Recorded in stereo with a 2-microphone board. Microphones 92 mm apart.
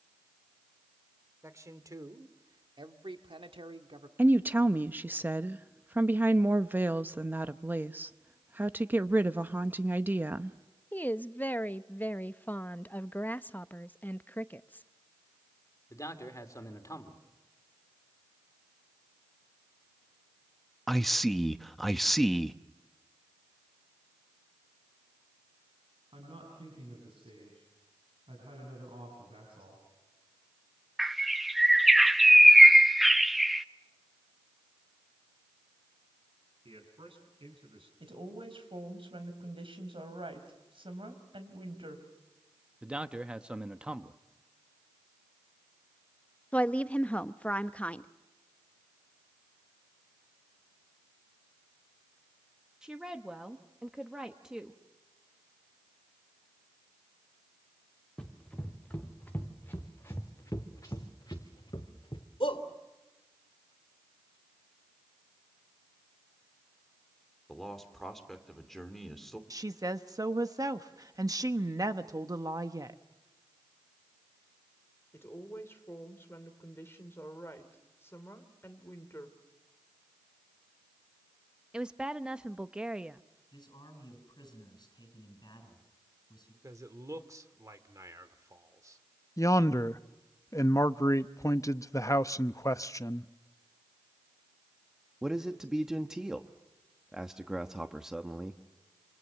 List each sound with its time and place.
1.4 s a man speaking: 30° right (ahead or behind), 2 m; by 4.1 s 70° right (ahead or behind), 1.8 m
4.2 s a woman speaking: 20° right (ahead or behind), 0.7 m
10.9 s a woman speaking: 20° left (ahead or behind), 0.6 m
15.9 s a man speaking: 35° left (ahead or behind), 2.5 m
20.9 s a man speaking: centre (ahead or behind), 0.7 m
26.1 s a man speaking: 75° right (ahead or behind), 7.5 m
31.0 s a bird: centre (ahead or behind), 0.6 m
36.6 s a man speaking: 70° right (ahead or behind), 7 m
38.0 s a woman speaking: 70° right (ahead or behind), 4 m
42.8 s a man speaking: 10° right (ahead or behind), 0.9 m
46.5 s a woman speaking: 15° left (ahead or behind), 0.7 m
52.8 s a woman speaking: 5° right (ahead or behind), 1.2 m
58.2 s running footsteps: 5° left (ahead or behind), 3.5 m; by 62.2 s 55° left (ahead or behind), 3.5 m
62.4 s a shout: 70° left (ahead or behind), 3.5 m
67.5 s a man speaking: centre (ahead or behind), 3 m
69.5 s a woman speaking: 40° right (ahead or behind), 1.1 m
75.1 s a woman speaking: 25° left (ahead or behind), 3 m
81.7 s a woman speaking: 10° right (ahead or behind), 0.7 m
83.5 s a man speaking: 45° left (ahead or behind), 8.5 m
86.6 s a man speaking: 35° right (ahead or behind), 2.0 m
89.4 s a man speaking: 35° left (ahead or behind), 0.6 m
95.2 s a man speaking: 5° right (ahead or behind), 0.9 m